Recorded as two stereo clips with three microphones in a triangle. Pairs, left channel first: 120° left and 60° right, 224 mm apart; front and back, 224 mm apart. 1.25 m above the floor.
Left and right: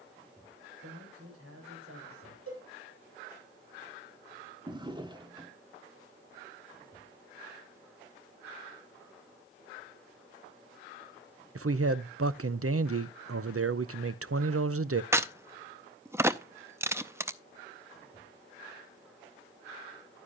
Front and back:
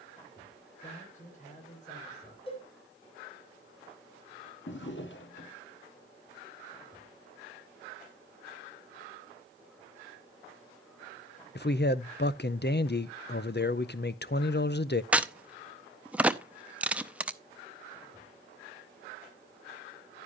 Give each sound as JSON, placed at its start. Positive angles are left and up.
{"t": 0.8, "sound": "a man speaking", "azimuth_deg": -55, "distance_m": 4.5}
{"t": 2.5, "sound": "a cowbell", "azimuth_deg": -65, "distance_m": 5.0}
{"t": 4.7, "sound": "a drawer", "azimuth_deg": 5, "distance_m": 1.2}
{"t": 11.6, "sound": "a man speaking", "azimuth_deg": -45, "distance_m": 0.6}
{"t": 15.1, "sound": "a crack", "azimuth_deg": -110, "distance_m": 0.6}